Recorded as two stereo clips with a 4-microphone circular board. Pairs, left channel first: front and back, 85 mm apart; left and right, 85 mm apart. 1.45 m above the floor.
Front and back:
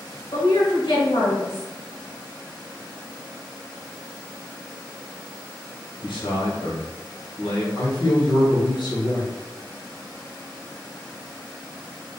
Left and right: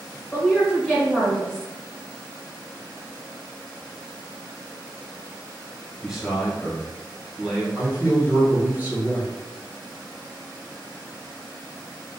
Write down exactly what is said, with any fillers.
But we are forgetting our list. Beside her lay, I feel your beliefs are right.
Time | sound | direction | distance
0.3 | a woman speaking | 10° right | 1.9 m
6.0 | a man speaking | 5° right | 1.4 m
7.8 | a man speaking | 20° right | 1.8 m